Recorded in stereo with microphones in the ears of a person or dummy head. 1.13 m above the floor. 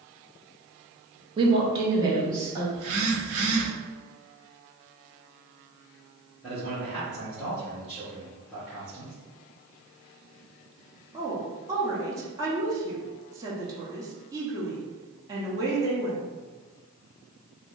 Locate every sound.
1.4 s a woman speaking: 30° right (ahead or behind), 0.6 m; by 2.6 s 20° right (ahead or behind), 1.8 m
2.7 s a phone buzzing: 50° right (ahead or behind), 0.8 m
6.4 s a man speaking: 5° right (ahead or behind), 0.9 m
11.1 s a woman speaking: 15° right (ahead or behind), 0.7 m